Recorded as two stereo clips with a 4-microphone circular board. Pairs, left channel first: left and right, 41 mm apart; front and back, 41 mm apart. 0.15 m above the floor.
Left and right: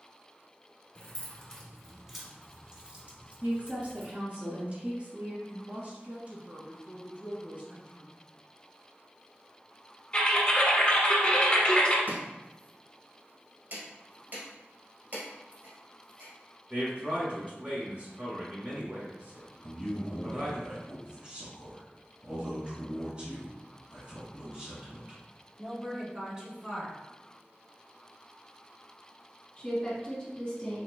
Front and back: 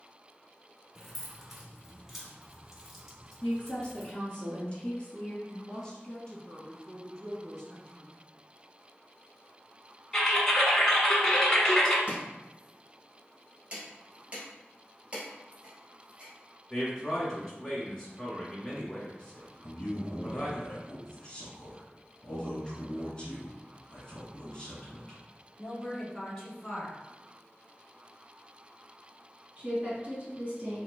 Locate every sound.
0.9 s keys jangling: 105° left, 1.2 m; by 4.1 s 95° right, 1.6 m
3.4 s a woman speaking: 65° right, 1.5 m
5.5 s a woman speaking: 65° right, 1.4 m
10.1 s typing on a keyboard: 60° left, 0.9 m
12.1 s chopping: 120° right, 2.0 m
16.7 s a man speaking: 75° right, 1.6 m
19.6 s a man speaking: 45° right, 1.4 m
25.6 s a woman speaking: 75° right, 1.1 m
29.6 s a woman speaking: 150° left, 1.8 m